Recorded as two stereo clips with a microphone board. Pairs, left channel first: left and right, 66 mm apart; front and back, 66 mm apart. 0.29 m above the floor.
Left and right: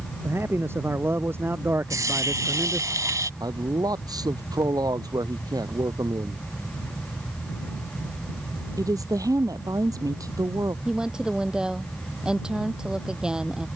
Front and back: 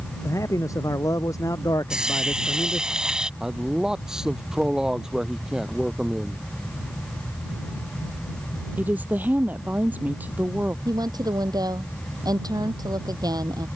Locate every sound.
0.2 s a man speaking: 40° right; by 2.9 s 30° right
1.9 s a hiss: 105° right
3.4 s a man speaking: 100° right
8.8 s a woman speaking: 115° right
10.8 s a woman speaking: 170° right